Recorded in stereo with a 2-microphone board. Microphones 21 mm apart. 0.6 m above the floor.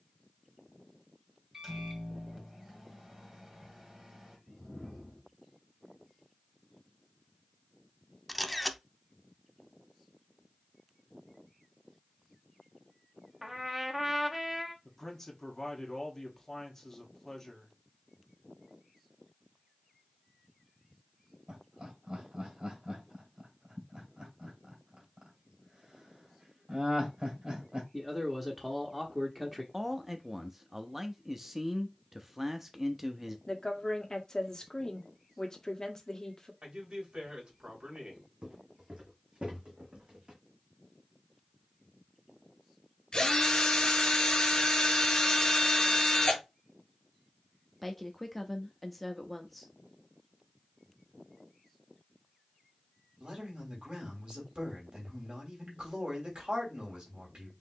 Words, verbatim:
The prince had provided all the appliances of pleasure. The other was a tall, awkward country. All at once, a light is seen to flask into his... The covering acts as a screen, which prevents the heat from... I give the affair its proper name. Bake in a quick oven and serve at once. Fluttering on the ground was a bird than whom not even Glory the Cardinal was more beautiful.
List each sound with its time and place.
1.5 s a microwave: 35° right (ahead or behind), 1.8 m
4.5 s a whoosh: 5° left (ahead or behind), 0.8 m
8.3 s a camera shutter: 5° left (ahead or behind), 0.5 m
13.4 s a trumpet: 20° right (ahead or behind), 0.8 m
14.8 s a man speaking: 15° left (ahead or behind), 1.4 m
21.5 s laughter: 55° right (ahead or behind), 2.5 m
27.9 s a man speaking: 15° right (ahead or behind), 0.9 m
29.7 s a man speaking: 20° right (ahead or behind), 0.5 m
33.5 s a woman speaking: 25° left (ahead or behind), 1.3 m
36.6 s a man speaking: 65° right (ahead or behind), 3 m
38.4 s footsteps: 55° right (ahead or behind), 1.9 m; by 40.4 s 70° right (ahead or behind), 1.7 m
43.1 s a drill: 30° left (ahead or behind), 1.3 m
47.8 s a woman speaking: centre (ahead or behind), 0.6 m
53.2 s a man speaking: 65° right (ahead or behind), 3 m